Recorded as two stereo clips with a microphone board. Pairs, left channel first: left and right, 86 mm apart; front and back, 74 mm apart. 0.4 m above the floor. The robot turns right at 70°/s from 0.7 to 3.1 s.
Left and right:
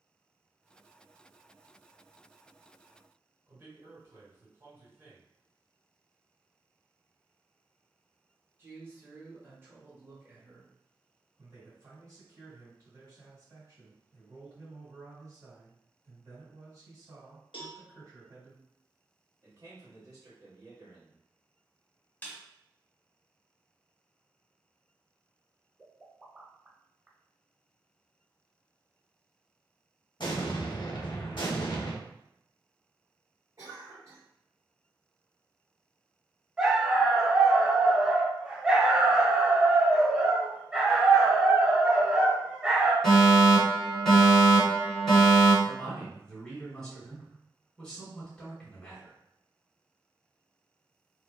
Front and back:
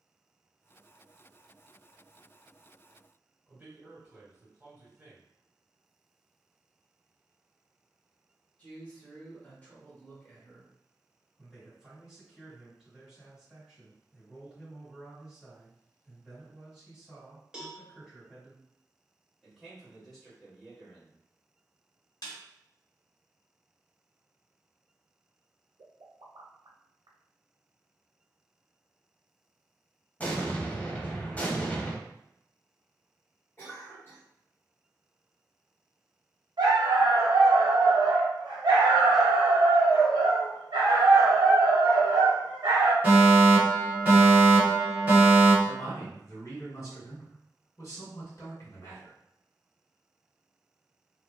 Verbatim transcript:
A big airplane is a clumsy thing. Jude threw a troubled look at her. When they had finally secured him to their satisfaction, they rolled him over on his side, and then it was he saw that the kerchief had been... It came from the district of Yiggerin. Was somewhat dark in the matter.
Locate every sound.
3.5 s a man speaking: 125° right, 2.0 m
8.6 s a man speaking: 50° right, 1.0 m
11.4 s a man speaking: 100° right, 2.0 m
17.5 s a cowbell: 100° left, 0.5 m
19.4 s a man speaking: 90° right, 1.6 m
22.2 s a snare drum: 20° left, 1.2 m
25.8 s a pop: 170° right, 0.6 m
30.2 s an explosion: 65° left, 0.6 m
33.6 s a cough: 60° right, 1.2 m
36.6 s a dog barking: 170° right, 0.6 m
43.0 s a fire alarm: 165° left, 1.8 m
45.6 s a man speaking: 15° left, 1.7 m